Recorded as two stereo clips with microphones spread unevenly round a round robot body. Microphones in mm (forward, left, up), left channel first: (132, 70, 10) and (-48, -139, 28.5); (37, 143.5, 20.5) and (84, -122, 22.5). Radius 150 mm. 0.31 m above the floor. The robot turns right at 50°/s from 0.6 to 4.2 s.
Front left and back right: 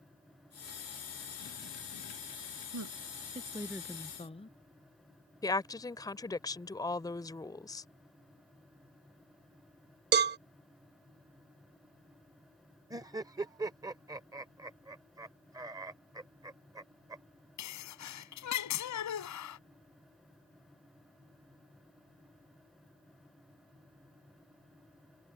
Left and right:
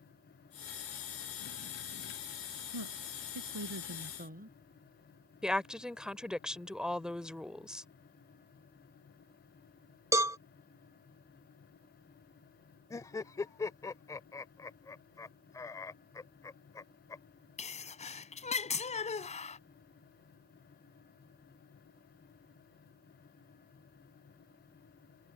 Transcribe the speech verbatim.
Huh. It's later than I thought. He acted in contradiction to all those rules.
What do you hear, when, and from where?
2.7 s a woman speaking: 95° right; by 4.6 s 20° right
5.4 s a woman speaking: 5° left
10.1 s a cowbell: 150° right
12.9 s laughter: 160° left
17.6 s a sneeze: 35° left